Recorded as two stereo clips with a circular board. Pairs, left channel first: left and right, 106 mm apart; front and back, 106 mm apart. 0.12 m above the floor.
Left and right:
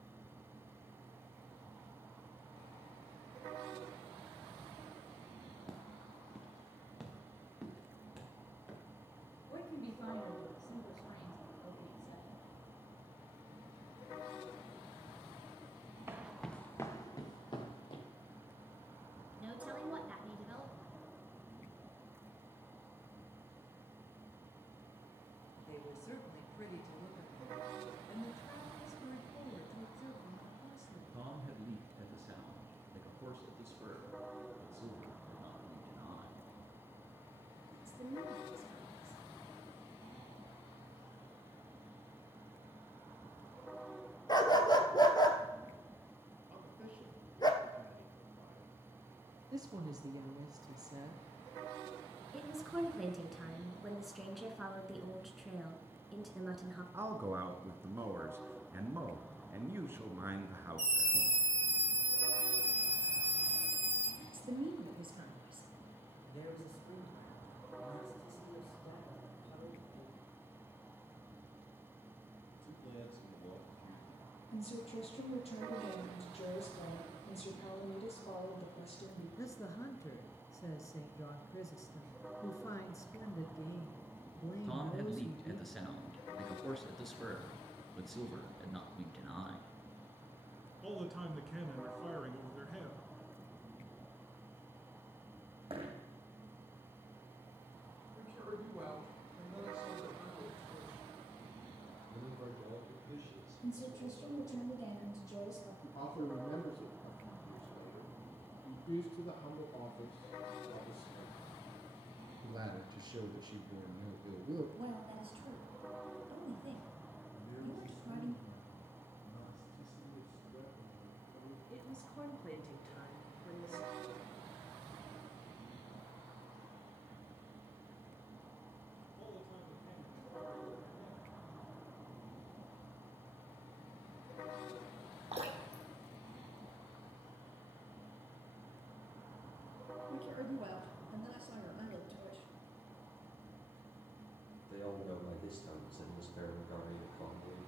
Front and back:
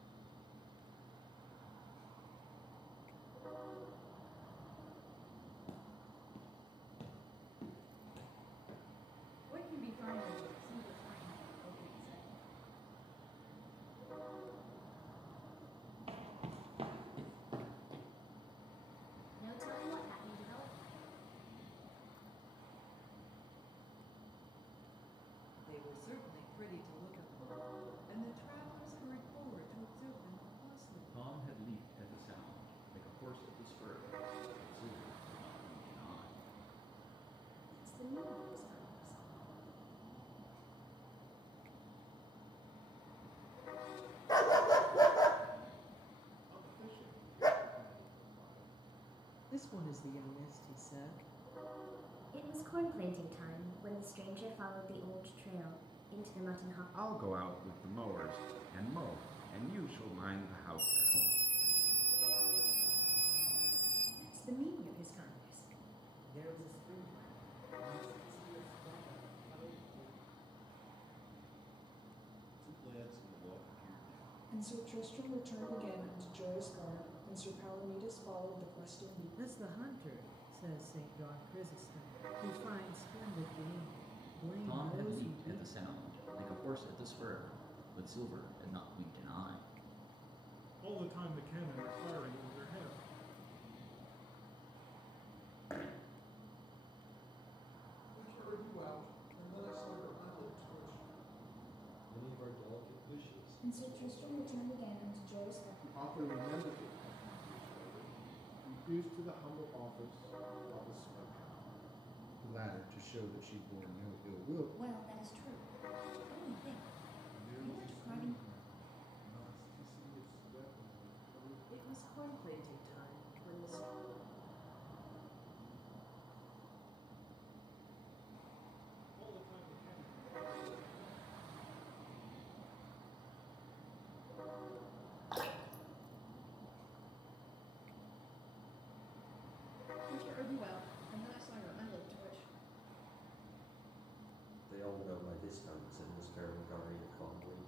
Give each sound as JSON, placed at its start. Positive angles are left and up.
{"t": 5.7, "sound": "footsteps", "azimuth_deg": 0, "distance_m": 1.4}
{"t": 9.5, "sound": "a woman speaking", "azimuth_deg": 115, "distance_m": 1.9}
{"t": 16.1, "sound": "footsteps", "azimuth_deg": -155, "distance_m": 0.9}
{"t": 19.4, "sound": "a woman speaking", "azimuth_deg": -25, "distance_m": 1.6}
{"t": 25.7, "sound": "a woman speaking", "azimuth_deg": 40, "distance_m": 2.0}
{"t": 31.1, "sound": "a man speaking", "azimuth_deg": -55, "distance_m": 1.6}
{"t": 37.7, "sound": "a woman speaking", "azimuth_deg": -150, "distance_m": 3.5}
{"t": 44.3, "sound": "a dog barking", "azimuth_deg": 45, "distance_m": 1.1}
{"t": 46.5, "sound": "a man speaking", "azimuth_deg": -165, "distance_m": 2.5}
{"t": 49.5, "sound": "a woman speaking", "azimuth_deg": -50, "distance_m": 1.7}
{"t": 52.3, "sound": "a woman speaking", "azimuth_deg": -175, "distance_m": 1.2}
{"t": 56.9, "sound": "a man speaking", "azimuth_deg": -120, "distance_m": 1.2}
{"t": 60.8, "sound": "a scream", "azimuth_deg": -15, "distance_m": 5.5}
{"t": 64.2, "sound": "a woman speaking", "azimuth_deg": -110, "distance_m": 2.0}
{"t": 66.2, "sound": "a man speaking", "azimuth_deg": 115, "distance_m": 5.0}
{"t": 72.5, "sound": "a man speaking", "azimuth_deg": 95, "distance_m": 3.0}
{"t": 74.5, "sound": "a woman speaking", "azimuth_deg": 90, "distance_m": 3.5}
{"t": 79.4, "sound": "a man speaking", "azimuth_deg": 125, "distance_m": 1.3}
{"t": 84.6, "sound": "a man speaking", "azimuth_deg": 175, "distance_m": 1.6}
{"t": 90.8, "sound": "a man speaking", "azimuth_deg": 180, "distance_m": 1.1}
{"t": 95.7, "sound": "a dropped coin", "azimuth_deg": -65, "distance_m": 2.5}
{"t": 98.1, "sound": "a woman speaking", "azimuth_deg": -10, "distance_m": 6.0}
{"t": 102.1, "sound": "a man speaking", "azimuth_deg": -35, "distance_m": 3.5}
{"t": 103.6, "sound": "a woman speaking", "azimuth_deg": 35, "distance_m": 5.5}
{"t": 105.8, "sound": "a man speaking", "azimuth_deg": 110, "distance_m": 4.0}
{"t": 112.4, "sound": "a man speaking", "azimuth_deg": -125, "distance_m": 1.9}
{"t": 114.8, "sound": "a woman speaking", "azimuth_deg": -90, "distance_m": 2.5}
{"t": 117.3, "sound": "a man speaking", "azimuth_deg": 85, "distance_m": 1.6}
{"t": 121.7, "sound": "a woman speaking", "azimuth_deg": 15, "distance_m": 2.0}
{"t": 129.2, "sound": "a man speaking", "azimuth_deg": 70, "distance_m": 5.0}
{"t": 135.3, "sound": "dripping", "azimuth_deg": -90, "distance_m": 2.0}
{"t": 140.1, "sound": "a woman speaking", "azimuth_deg": -100, "distance_m": 2.0}
{"t": 144.7, "sound": "a man speaking", "azimuth_deg": 55, "distance_m": 4.0}